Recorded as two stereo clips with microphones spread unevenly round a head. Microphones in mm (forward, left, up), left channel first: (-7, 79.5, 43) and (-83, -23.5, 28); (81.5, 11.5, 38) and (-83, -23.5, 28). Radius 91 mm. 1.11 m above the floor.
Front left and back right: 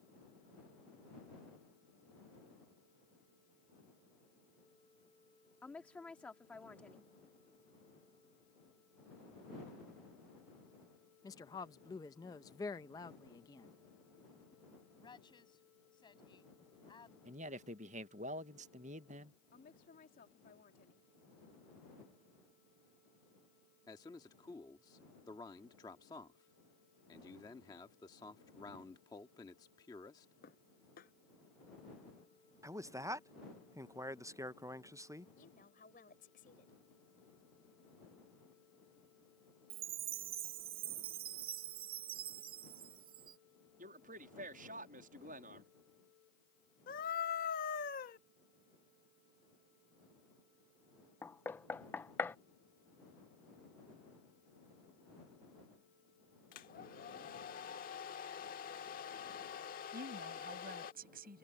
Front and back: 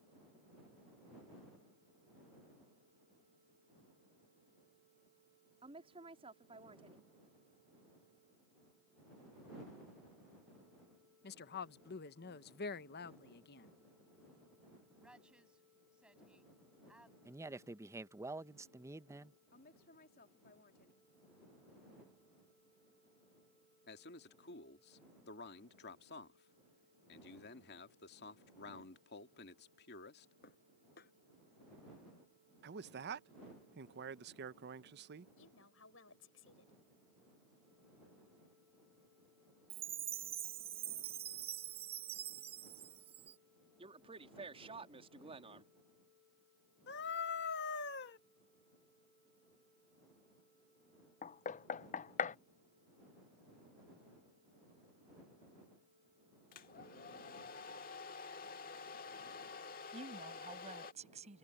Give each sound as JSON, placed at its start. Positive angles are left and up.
{"t": 5.6, "sound": "a woman speaking", "azimuth_deg": 135}
{"t": 11.2, "sound": "a woman speaking", "azimuth_deg": -15}
{"t": 15.0, "sound": "a woman speaking", "azimuth_deg": 105}
{"t": 17.2, "sound": "a man speaking", "azimuth_deg": -95}
{"t": 19.5, "sound": "a woman speaking", "azimuth_deg": 45}
{"t": 23.9, "sound": "a man speaking", "azimuth_deg": -15}
{"t": 30.4, "sound": "dishes clattering", "azimuth_deg": 45}
{"t": 32.6, "sound": "a man speaking", "azimuth_deg": 170}
{"t": 35.4, "sound": "a woman speaking", "azimuth_deg": 15}
{"t": 39.7, "sound": "a chime", "azimuth_deg": -110}
{"t": 43.8, "sound": "a man speaking", "azimuth_deg": -110}
{"t": 46.9, "sound": "a scream", "azimuth_deg": 35}
{"t": 51.2, "sound": "knocking", "azimuth_deg": -25}
{"t": 56.5, "sound": "a hair dryer", "azimuth_deg": 50}
{"t": 59.9, "sound": "a woman speaking", "azimuth_deg": -115}